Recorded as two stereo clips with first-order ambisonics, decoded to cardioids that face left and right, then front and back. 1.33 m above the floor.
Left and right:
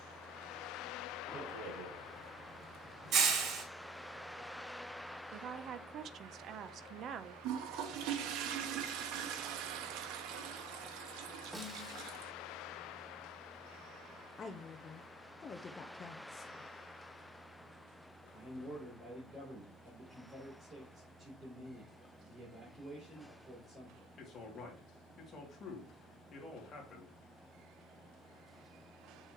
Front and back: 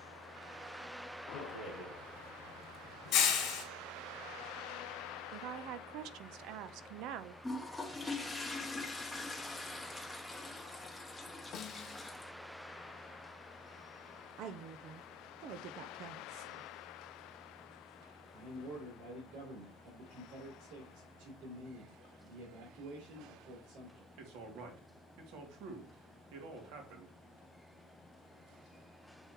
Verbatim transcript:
If I had questions to ask now. I knew her. Oh, I did not pass. I am ordered by the government of the Confederate States to demand the evacuation of Fort Sumter. It's all right. It's all true. It all happened.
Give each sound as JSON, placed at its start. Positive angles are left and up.
{"t": 1.3, "sound": "a rattle", "azimuth_deg": -45, "distance_m": 3.0}
{"t": 5.3, "sound": "a woman speaking", "azimuth_deg": -145, "distance_m": 0.7}
{"t": 7.4, "sound": "a toilet flushing", "azimuth_deg": -85, "distance_m": 1.0}
{"t": 11.5, "sound": "a snare drum", "azimuth_deg": -15, "distance_m": 1.0}
{"t": 14.4, "sound": "a woman speaking", "azimuth_deg": 155, "distance_m": 0.6}
{"t": 18.3, "sound": "a man speaking", "azimuth_deg": -155, "distance_m": 3.5}
{"t": 24.2, "sound": "a man speaking", "azimuth_deg": 160, "distance_m": 3.0}